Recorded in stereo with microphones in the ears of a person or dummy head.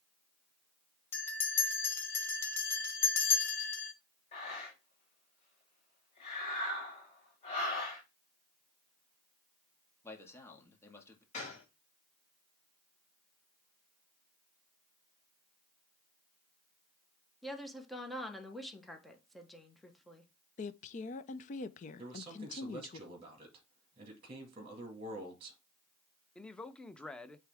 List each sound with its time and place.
1.1 s a bell: 25° left (ahead or behind), 1.8 m
4.3 s breathing: 40° left (ahead or behind), 4.5 m
10.0 s a man speaking: 25° left (ahead or behind), 1.6 m
11.3 s a gunshot: 50° left (ahead or behind), 3.5 m
17.4 s a woman speaking: 10° left (ahead or behind), 1.1 m
20.6 s a woman speaking: 35° left (ahead or behind), 0.5 m
22.0 s a man speaking: 35° right (ahead or behind), 1.9 m
26.4 s a man speaking: 10° left (ahead or behind), 0.5 m